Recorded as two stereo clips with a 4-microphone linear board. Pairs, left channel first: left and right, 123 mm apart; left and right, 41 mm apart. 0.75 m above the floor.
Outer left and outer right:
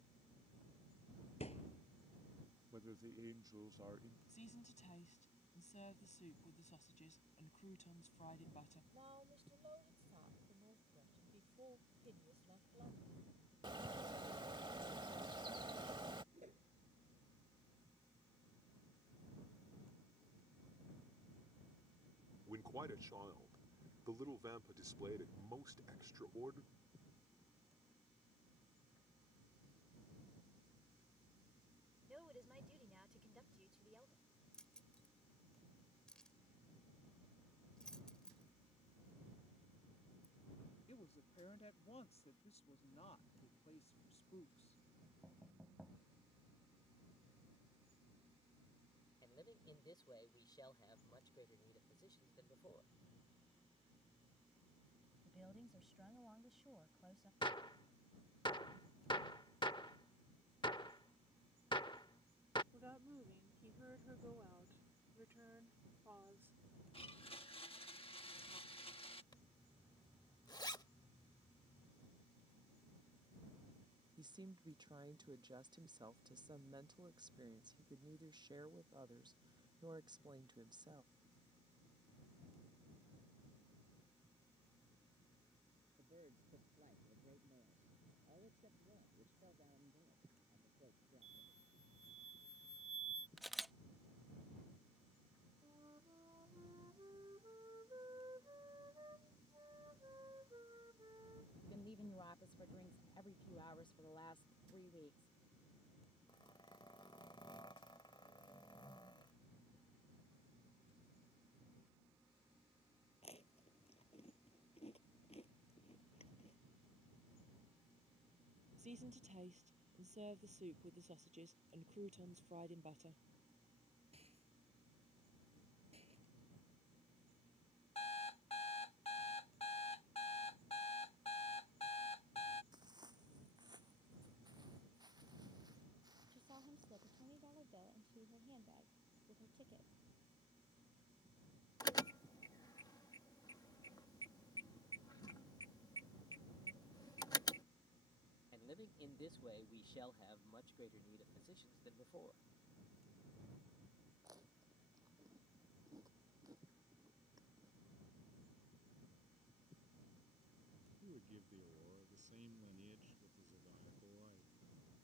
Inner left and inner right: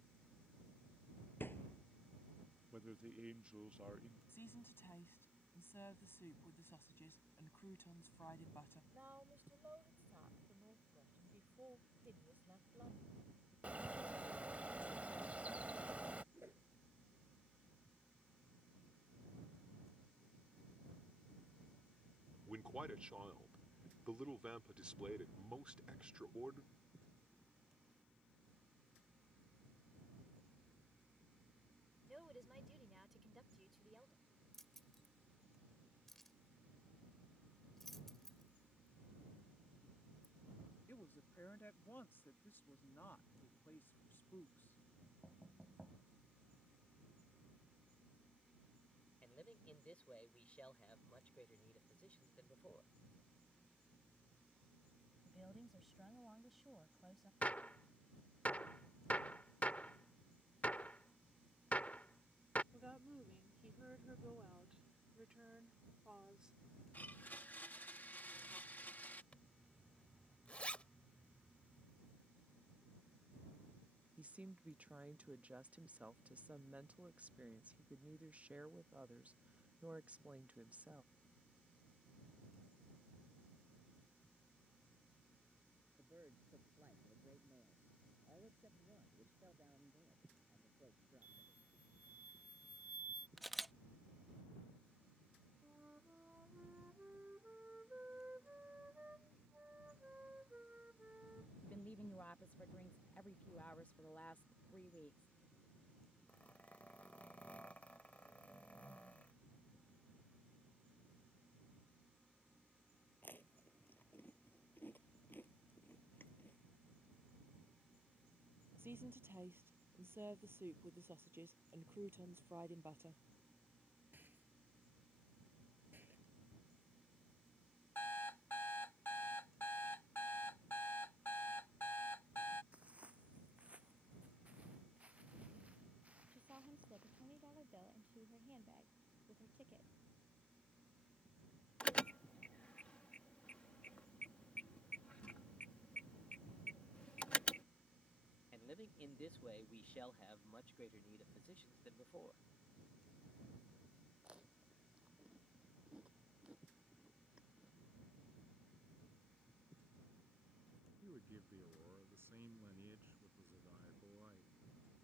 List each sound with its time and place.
1.4 s a thud: 65° left (ahead or behind)
2.7 s a man speaking: 30° right (ahead or behind)
4.3 s a woman speaking: 80° left
8.9 s a woman speaking: 55° right (ahead or behind)
13.6 s a bird: 40° right (ahead or behind)
16.3 s a whoosh: 85° right
22.5 s a man speaking: 30° right (ahead or behind)
32.1 s a woman speaking: 5° right (ahead or behind)
34.5 s keys jangling: 5° left (ahead or behind)
40.9 s a woman speaking: 55° left (ahead or behind)
45.0 s knocking: 5° right (ahead or behind)
49.2 s a man speaking: 35° left (ahead or behind)
55.2 s a woman speaking: centre (ahead or behind)
57.4 s a gunshot: 40° left (ahead or behind)
62.7 s a woman speaking: 20° right (ahead or behind)
66.9 s a blender: 50° left (ahead or behind)
69.3 s a zipper: 35° left (ahead or behind)
74.2 s a woman speaking: 35° right (ahead or behind)
86.0 s a man speaking: 85° right
91.2 s an explosion: 45° right (ahead or behind)
93.4 s a camera shutter: centre (ahead or behind)
95.6 s a flute: 35° right (ahead or behind)
101.6 s a woman speaking: 40° left (ahead or behind)
106.3 s a zipper: 40° left (ahead or behind)
113.2 s chewing: 55° left (ahead or behind)
118.8 s a woman speaking: 70° right (ahead or behind)
124.1 s a rattle: 55° right (ahead or behind)
128.0 s an alarm clock: 60° left (ahead or behind)
132.7 s footsteps: 35° right (ahead or behind)
136.3 s a woman speaking: 40° right (ahead or behind)
141.8 s an alarm: 30° left (ahead or behind)
148.5 s a man speaking: 35° left (ahead or behind)
154.2 s chewing: 30° right (ahead or behind)
161.0 s a man speaking: 80° right